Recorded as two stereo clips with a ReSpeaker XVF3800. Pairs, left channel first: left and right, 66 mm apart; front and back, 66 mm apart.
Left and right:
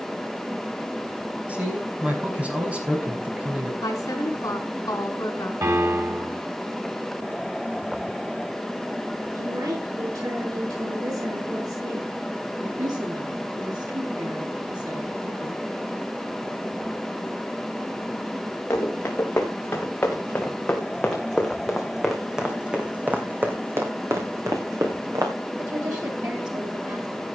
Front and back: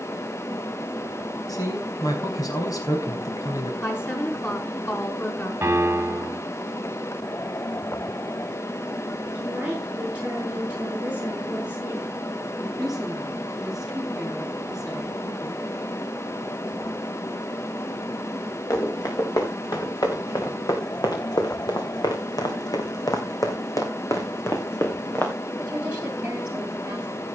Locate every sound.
1.5 s a man speaking: 20° right, 5 m
3.8 s a woman speaking: 50° left, 4.5 m
5.6 s a piano: 125° right, 2.5 m
9.3 s a woman speaking: 110° right, 7.5 m
12.6 s a woman speaking: 100° right, 9 m
18.7 s running footsteps: 35° left, 4.5 m; by 25.3 s 60° right, 3 m
25.6 s a woman speaking: 115° right, 3.5 m